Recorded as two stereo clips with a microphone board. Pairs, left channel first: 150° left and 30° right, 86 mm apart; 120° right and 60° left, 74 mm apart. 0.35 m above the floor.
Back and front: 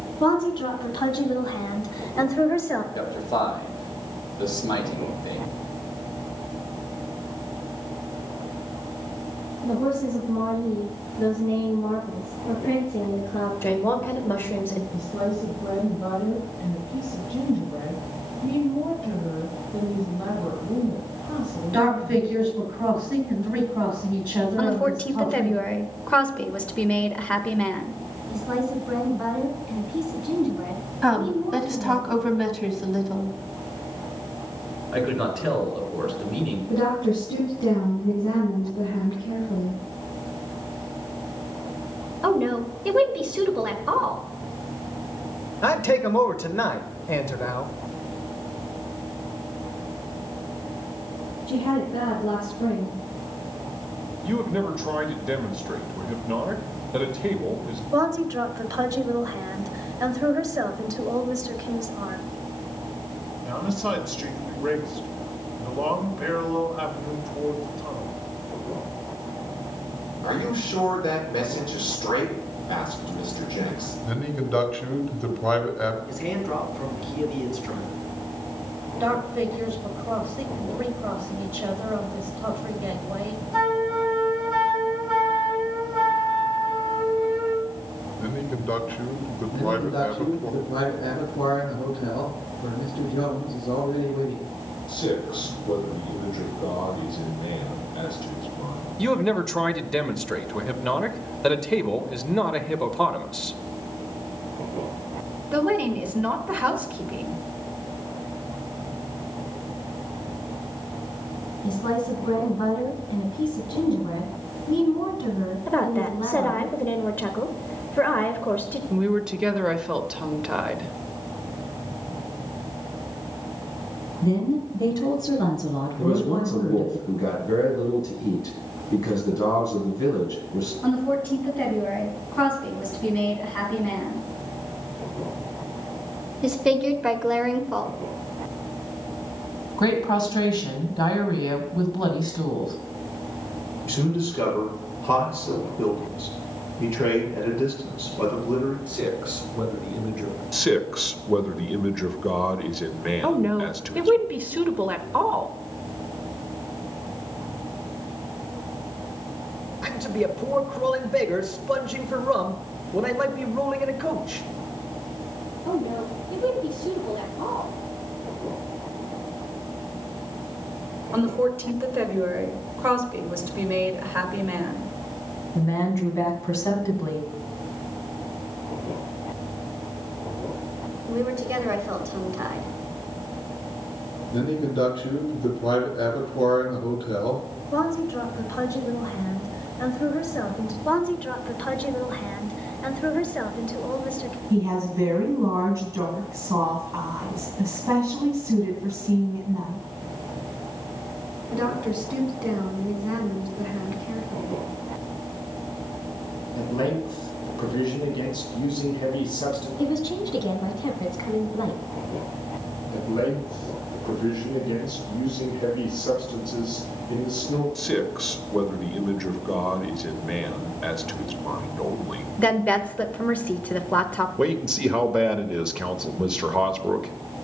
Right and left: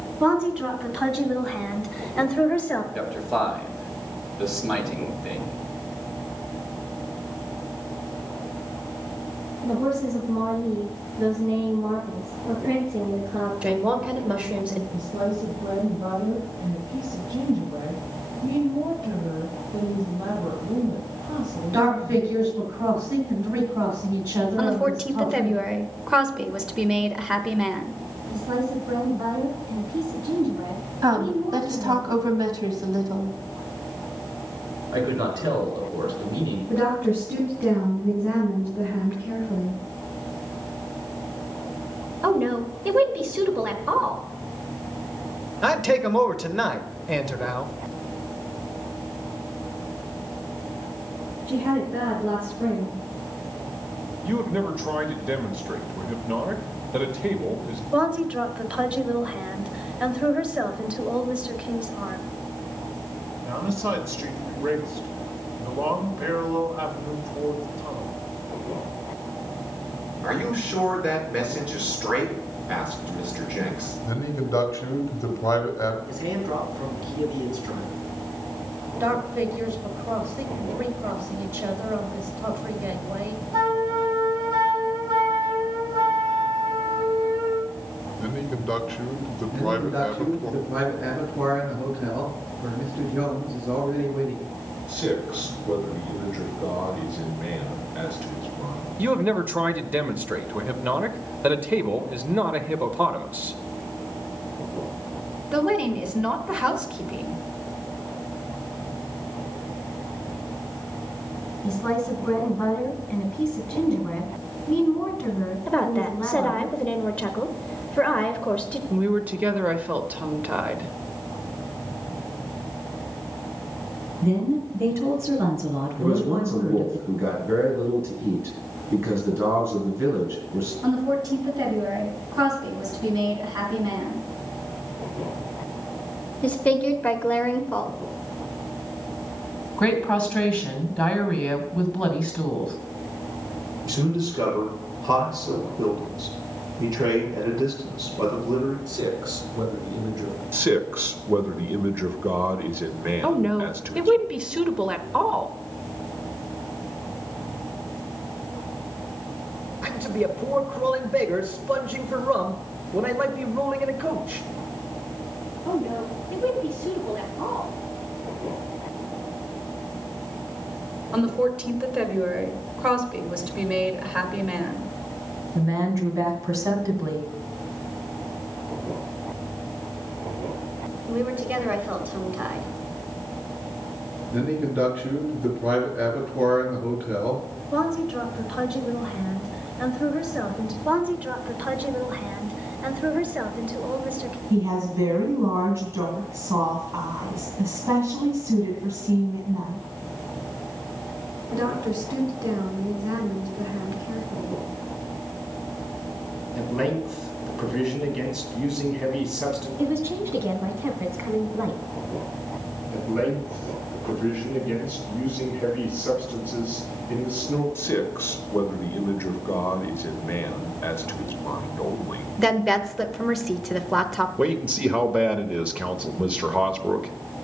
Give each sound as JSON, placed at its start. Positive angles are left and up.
{"t": 0.2, "sound": "a woman speaking", "azimuth_deg": 140, "distance_m": 3.5}
{"t": 3.0, "sound": "a man speaking", "azimuth_deg": 145, "distance_m": 2.5}
{"t": 9.6, "sound": "a woman speaking", "azimuth_deg": 100, "distance_m": 5.5}
{"t": 13.6, "sound": "a woman speaking", "azimuth_deg": 120, "distance_m": 1.0}
{"t": 14.9, "sound": "a woman speaking", "azimuth_deg": 70, "distance_m": 5.0}
{"t": 21.7, "sound": "a man speaking", "azimuth_deg": 40, "distance_m": 3.0}
{"t": 24.6, "sound": "a woman speaking", "azimuth_deg": 115, "distance_m": 0.9}
{"t": 28.3, "sound": "a woman speaking", "azimuth_deg": 55, "distance_m": 4.0}
{"t": 31.0, "sound": "a woman speaking", "azimuth_deg": 60, "distance_m": 1.8}
{"t": 34.9, "sound": "a man speaking", "azimuth_deg": 55, "distance_m": 4.5}
{"t": 36.7, "sound": "a woman speaking", "azimuth_deg": 120, "distance_m": 3.5}
{"t": 42.2, "sound": "a woman speaking", "azimuth_deg": 40, "distance_m": 1.4}
{"t": 45.6, "sound": "a man speaking", "azimuth_deg": 150, "distance_m": 1.0}
{"t": 51.5, "sound": "a woman speaking", "azimuth_deg": 120, "distance_m": 4.5}
{"t": 54.2, "sound": "a man speaking", "azimuth_deg": 35, "distance_m": 1.1}
{"t": 57.9, "sound": "a woman speaking", "azimuth_deg": -5, "distance_m": 1.3}
{"t": 63.5, "sound": "a man speaking", "azimuth_deg": 55, "distance_m": 1.7}
{"t": 70.2, "sound": "a man speaking", "azimuth_deg": 135, "distance_m": 5.5}
{"t": 74.0, "sound": "a man speaking", "azimuth_deg": -130, "distance_m": 1.8}
{"t": 76.1, "sound": "a man speaking", "azimuth_deg": 65, "distance_m": 4.0}
{"t": 79.0, "sound": "a man speaking", "azimuth_deg": 25, "distance_m": 2.0}
{"t": 83.5, "sound": "a flute", "azimuth_deg": 50, "distance_m": 3.5}
{"t": 88.2, "sound": "a man speaking", "azimuth_deg": 160, "distance_m": 1.1}
{"t": 89.5, "sound": "a man speaking", "azimuth_deg": 130, "distance_m": 5.0}
{"t": 94.9, "sound": "a man speaking", "azimuth_deg": 135, "distance_m": 6.0}
{"t": 99.0, "sound": "a man speaking", "azimuth_deg": 75, "distance_m": 0.8}
{"t": 105.5, "sound": "a woman speaking", "azimuth_deg": 10, "distance_m": 1.5}
{"t": 111.6, "sound": "a woman speaking", "azimuth_deg": 160, "distance_m": 3.5}
{"t": 115.7, "sound": "a woman speaking", "azimuth_deg": -175, "distance_m": 0.9}
{"t": 118.9, "sound": "a woman speaking", "azimuth_deg": 40, "distance_m": 0.8}
{"t": 124.2, "sound": "a woman speaking", "azimuth_deg": 110, "distance_m": 4.5}
{"t": 126.0, "sound": "a man speaking", "azimuth_deg": 110, "distance_m": 2.5}
{"t": 130.8, "sound": "a woman speaking", "azimuth_deg": 80, "distance_m": 3.0}
{"t": 136.4, "sound": "a woman speaking", "azimuth_deg": -100, "distance_m": 1.3}
{"t": 139.8, "sound": "a woman speaking", "azimuth_deg": 165, "distance_m": 2.5}
{"t": 143.8, "sound": "a man speaking", "azimuth_deg": 95, "distance_m": 6.5}
{"t": 148.9, "sound": "a man speaking", "azimuth_deg": 45, "distance_m": 3.0}
{"t": 150.5, "sound": "a man speaking", "azimuth_deg": 60, "distance_m": 0.9}
{"t": 153.2, "sound": "a woman speaking", "azimuth_deg": 5, "distance_m": 0.8}
{"t": 159.8, "sound": "a man speaking", "azimuth_deg": 50, "distance_m": 0.9}
{"t": 165.7, "sound": "a woman speaking", "azimuth_deg": 120, "distance_m": 6.0}
{"t": 171.1, "sound": "a woman speaking", "azimuth_deg": 0, "distance_m": 1.5}
{"t": 175.6, "sound": "a woman speaking", "azimuth_deg": 100, "distance_m": 2.5}
{"t": 181.1, "sound": "a woman speaking", "azimuth_deg": 10, "distance_m": 1.3}
{"t": 184.3, "sound": "a man speaking", "azimuth_deg": 130, "distance_m": 5.0}
{"t": 187.7, "sound": "a woman speaking", "azimuth_deg": 135, "distance_m": 1.6}
{"t": 190.8, "sound": "a woman speaking", "azimuth_deg": 95, "distance_m": 1.0}
{"t": 194.5, "sound": "a woman speaking", "azimuth_deg": 25, "distance_m": 3.0}
{"t": 201.5, "sound": "a woman speaking", "azimuth_deg": 45, "distance_m": 3.0}
{"t": 206.6, "sound": "a man speaking", "azimuth_deg": 145, "distance_m": 2.0}
{"t": 209.8, "sound": "a woman speaking", "azimuth_deg": 115, "distance_m": 2.5}
{"t": 212.9, "sound": "a man speaking", "azimuth_deg": 130, "distance_m": 3.5}
{"t": 217.8, "sound": "a man speaking", "azimuth_deg": -125, "distance_m": 1.3}
{"t": 222.4, "sound": "a woman speaking", "azimuth_deg": 145, "distance_m": 0.9}
{"t": 224.4, "sound": "a man speaking", "azimuth_deg": 35, "distance_m": 0.8}